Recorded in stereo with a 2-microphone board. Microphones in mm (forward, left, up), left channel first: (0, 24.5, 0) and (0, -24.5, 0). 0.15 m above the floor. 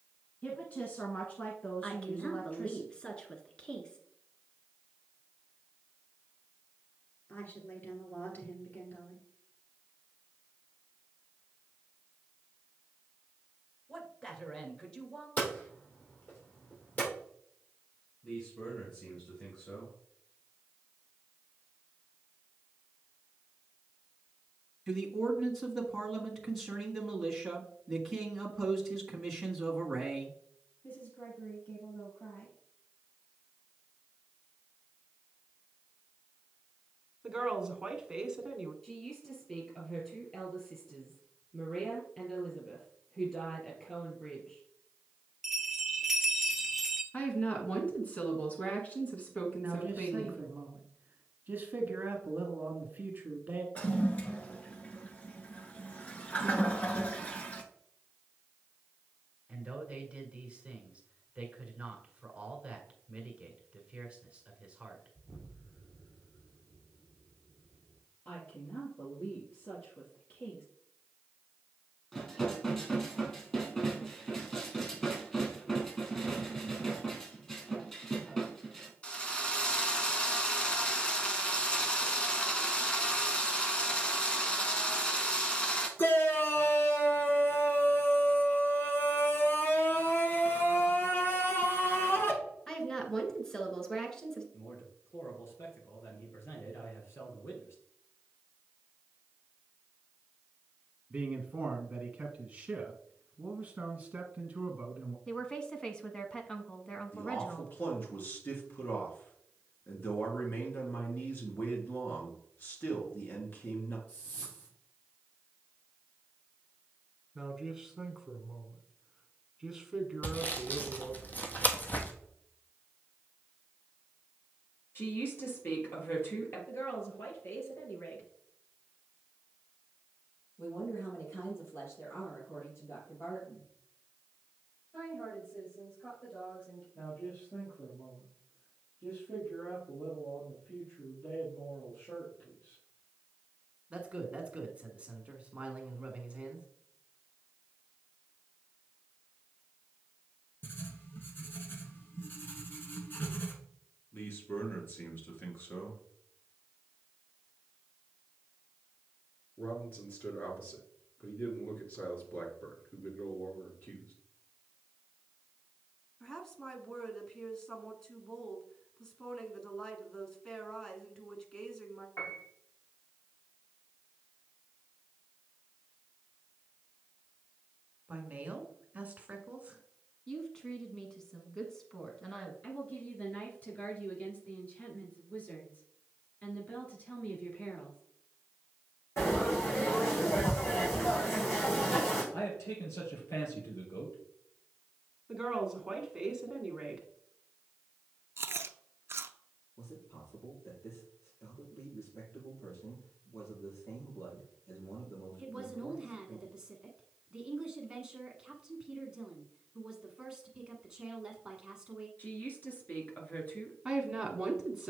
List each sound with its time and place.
0.4 s a woman speaking: 30° left (ahead or behind), 1.3 m
1.8 s a woman speaking: 20° left (ahead or behind), 1.6 m
7.3 s a woman speaking: 45° left (ahead or behind), 2.5 m
13.9 s a man speaking: 15° left (ahead or behind), 2 m
15.4 s hammering: 35° left (ahead or behind), 4 m
18.2 s a man speaking: 20° left (ahead or behind), 3 m
24.9 s a man speaking: 5° left (ahead or behind), 1.6 m
30.8 s a woman speaking: 40° left (ahead or behind), 3 m
37.2 s a woman speaking: 15° right (ahead or behind), 1.1 m
38.8 s a woman speaking: 10° left (ahead or behind), 3.5 m
45.4 s a bell: 5° right (ahead or behind), 0.9 m
47.1 s a woman speaking: 30° left (ahead or behind), 2 m
49.6 s a man speaking: 40° right (ahead or behind), 1.5 m
53.8 s a toilet flushing: 30° left (ahead or behind), 1.3 m
59.5 s a man speaking: 25° right (ahead or behind), 1.8 m
65.2 s an explosion: 30° left (ahead or behind), 1.6 m
68.2 s a woman speaking: 55° left (ahead or behind), 2.5 m
72.1 s dishes clattering: 10° left (ahead or behind), 2.5 m
79.0 s a drill: 25° left (ahead or behind), 1.2 m
86.0 s a shout: 45° left (ahead or behind), 2 m
92.7 s a woman speaking: 15° left (ahead or behind), 1.8 m
94.5 s a man speaking: 65° left (ahead or behind), 2.5 m
101.1 s a man speaking: 25° right (ahead or behind), 1.7 m
105.3 s a woman speaking: 15° left (ahead or behind), 1.0 m
107.1 s a man speaking: 45° left (ahead or behind), 2.5 m
114.1 s a whoosh: 35° left (ahead or behind), 4 m
117.3 s a man speaking: 5° right (ahead or behind), 1.3 m
120.2 s sawing: 35° left (ahead or behind), 1.1 m
125.0 s a woman speaking: 50° left (ahead or behind), 3.5 m
126.7 s a woman speaking: 60° left (ahead or behind), 2.5 m
130.6 s a woman speaking: 60° left (ahead or behind), 4.5 m
134.9 s a woman speaking: 25° left (ahead or behind), 4.5 m
136.9 s a man speaking: 45° left (ahead or behind), 3 m
143.9 s a man speaking: 25° right (ahead or behind), 1.4 m
150.6 s writing: 45° left (ahead or behind), 1.6 m
154.1 s a man speaking: 45° left (ahead or behind), 2 m
159.6 s a man speaking: 45° left (ahead or behind), 2.5 m
166.2 s a woman speaking: 15° left (ahead or behind), 1.4 m
172.2 s a piano: 85° left, 3.5 m
178.1 s a woman speaking: 35° right (ahead or behind), 1.4 m
180.3 s a woman speaking: 10° left (ahead or behind), 1.4 m
182.6 s a woman speaking: 30° left (ahead or behind), 2 m
189.2 s frying: 80° left, 3 m
192.3 s a man speaking: 65° left (ahead or behind), 3 m
195.3 s a woman speaking: 10° right (ahead or behind), 1.6 m
198.4 s chewing: 60° right (ahead or behind), 0.5 m
199.8 s a man speaking: 70° left (ahead or behind), 3.5 m
205.4 s a woman speaking: 15° right (ahead or behind), 1.5 m
212.2 s a woman speaking: 35° left (ahead or behind), 2.0 m
213.8 s a woman speaking: 10° right (ahead or behind), 1.0 m